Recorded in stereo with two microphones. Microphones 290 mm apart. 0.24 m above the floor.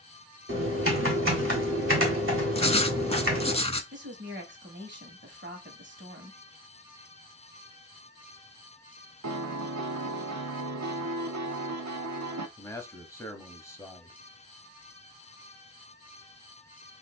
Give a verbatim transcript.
This was mere exclamation, the froth of the storm. The master of ceremonies sighed.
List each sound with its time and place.
0.5 s typing on a keyboard: 45° right (ahead or behind), 1.9 m
2.5 s writing: 20° left (ahead or behind), 0.5 m
3.9 s a woman speaking: 40° right (ahead or behind), 1.5 m
9.2 s a piano: 70° right (ahead or behind), 0.6 m
12.6 s a man speaking: 10° left (ahead or behind), 1.0 m